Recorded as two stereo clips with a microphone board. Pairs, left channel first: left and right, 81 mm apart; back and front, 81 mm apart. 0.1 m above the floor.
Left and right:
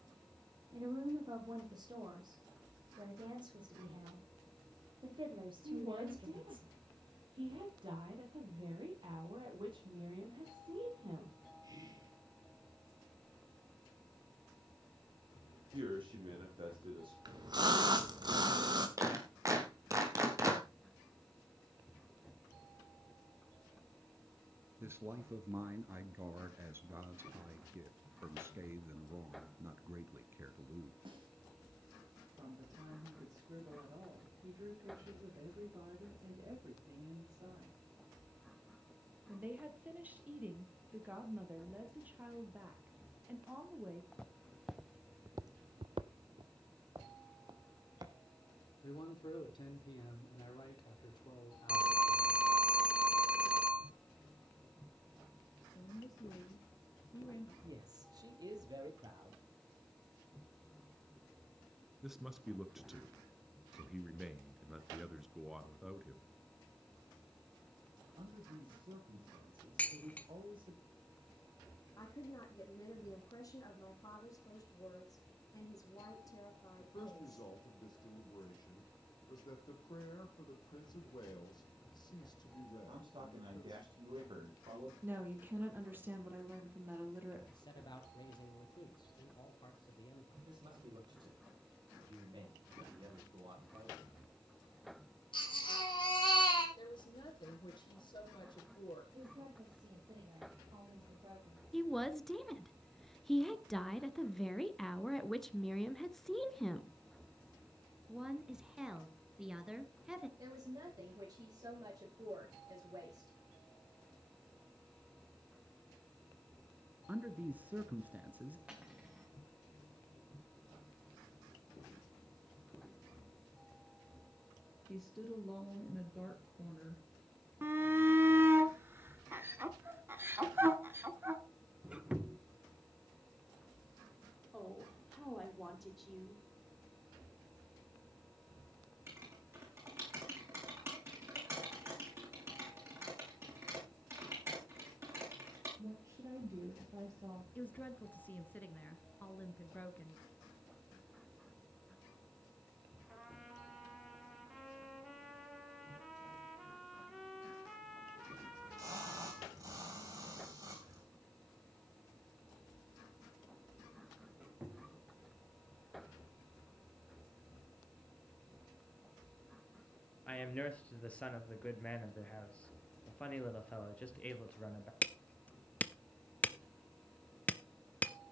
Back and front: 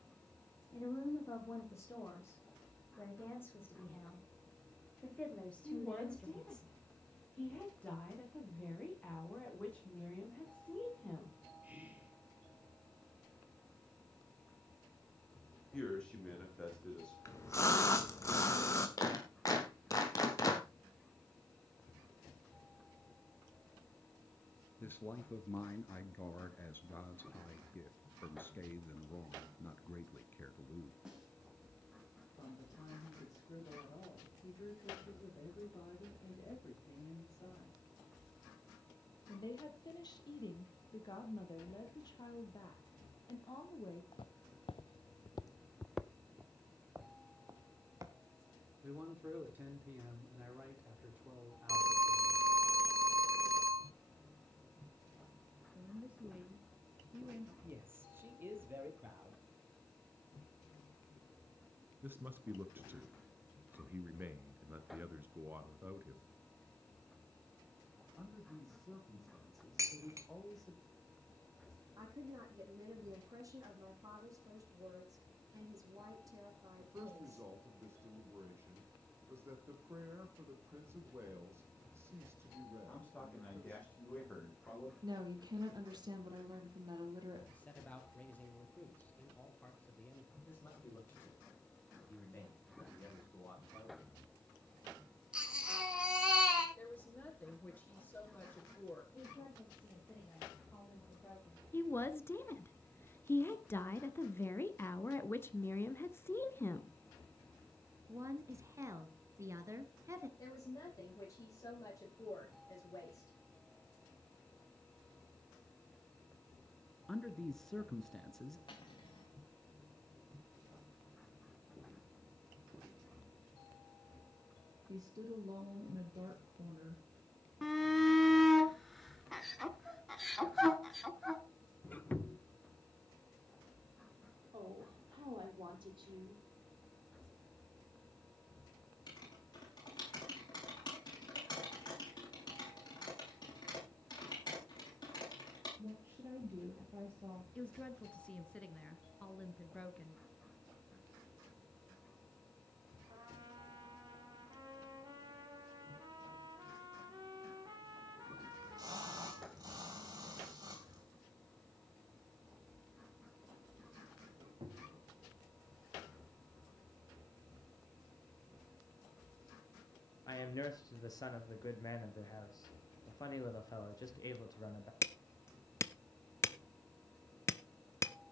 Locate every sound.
0.7 s a woman speaking: 130° right, 7 m; by 6.6 s 100° right, 6 m
5.6 s a woman speaking: 105° right, 7 m
11.6 s whispering: 65° right, 3 m
15.7 s a man speaking: 100° right, 5.5 m
17.2 s a splash: 125° right, 2 m
19.0 s a clap: 140° right, 3.5 m
24.8 s a man speaking: 130° right, 1.3 m
31.1 s a snare drum: 80° right, 4 m
32.4 s a woman speaking: 135° right, 8.5 m
39.3 s a woman speaking: 160° right, 3 m
44.1 s footsteps: 170° left, 1.1 m; by 48.1 s 50° right, 1.9 m
48.8 s a man speaking: 70° left, 5 m
51.7 s a phone ringing: 20° right, 0.9 m
55.8 s a woman speaking: 70° left, 1.6 m
57.6 s a man speaking: 60° right, 3.5 m
62.0 s a man speaking: 10° right, 1.1 m
68.2 s a man speaking: 90° right, 7 m
69.8 s dishes clattering: 25° left, 1.0 m
72.0 s a woman speaking: 45° left, 5 m
76.8 s a man speaking: 60° left, 3.5 m
82.9 s a man speaking: 110° right, 7.5 m
85.0 s a woman speaking: 25° right, 3.5 m
87.5 s a man speaking: 110° left, 3.5 m
90.5 s a man speaking: 115° right, 8.5 m
95.3 s a baby crying: 80° left, 5 m
96.8 s a woman speaking: 110° left, 5.5 m
99.1 s a woman speaking: 115° right, 6 m
101.7 s a woman speaking: 175° left, 1.2 m
108.1 s a woman speaking: 15° right, 1.9 m
110.4 s a woman speaking: 130° right, 9 m
117.1 s a man speaking: 105° right, 1.1 m
118.7 s cutlery clinking: 165° right, 5 m
124.9 s a woman speaking: straight ahead, 2 m
127.6 s a shout: 90° right, 1.2 m
131.8 s a squeak: 145° right, 0.8 m
134.5 s a woman speaking: straight ahead, 4.5 m
139.1 s writing: 150° right, 8 m
145.8 s a woman speaking: 50° right, 2.5 m
147.6 s a woman speaking: 125° left, 1.6 m
153.1 s a trumpet: 5° right, 3 m
158.4 s a splash: 40° right, 4.5 m
164.3 s a squeak: 20° right, 3 m
170.3 s a man speaking: 160° left, 2.5 m
175.0 s hammering: 150° left, 0.7 m